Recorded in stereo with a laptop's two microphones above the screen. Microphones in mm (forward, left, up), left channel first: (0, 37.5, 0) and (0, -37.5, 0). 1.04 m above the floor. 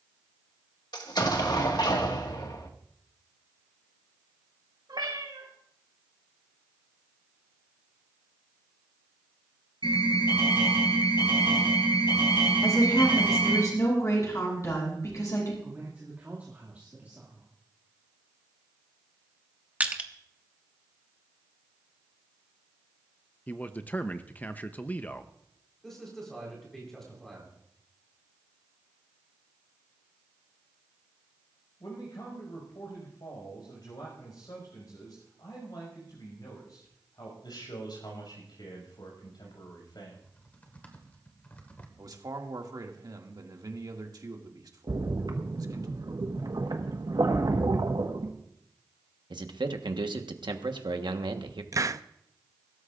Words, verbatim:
As it happens, there is no great harm done because I do Go back to the council house, said Asano. He was determined to capture Toledo. This is decided to be justifiable. When we come to reported falls of gelatinous substances, I'd like it to be noticed how This shows how much he cared for contemporary fame. I was far more afraid of him than of any other two of the Beastful. His cont- Is it fit or conducive to temperance for a young man to hear?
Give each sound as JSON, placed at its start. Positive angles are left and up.
{"t": 0.9, "sound": "an explosion", "side_deg": 65, "distance_m": 1.7}
{"t": 4.9, "sound": "a cat meowing", "side_deg": -70, "distance_m": 2.5}
{"t": 9.8, "sound": "an alarm", "side_deg": 80, "distance_m": 8.0}
{"t": 12.6, "sound": "a woman speaking", "side_deg": 45, "distance_m": 9.5}
{"t": 15.6, "sound": "a man speaking", "side_deg": -20, "distance_m": 2.5}
{"t": 19.8, "sound": "crushing", "side_deg": -20, "distance_m": 1.4}
{"t": 23.5, "sound": "a man speaking", "side_deg": 20, "distance_m": 0.7}
{"t": 25.8, "sound": "a man speaking", "side_deg": 5, "distance_m": 4.5}
{"t": 31.8, "sound": "a man speaking", "side_deg": 60, "distance_m": 5.5}
{"t": 37.4, "sound": "a man speaking", "side_deg": 70, "distance_m": 6.0}
{"t": 40.1, "sound": "typing on a keyboard", "side_deg": 20, "distance_m": 1.3}
{"t": 42.0, "sound": "a man speaking", "side_deg": -55, "distance_m": 2.0}
{"t": 44.9, "sound": "a splash", "side_deg": -65, "distance_m": 1.4}
{"t": 49.3, "sound": "a man speaking", "side_deg": -85, "distance_m": 1.3}
{"t": 51.7, "sound": "a hiss", "side_deg": -45, "distance_m": 0.6}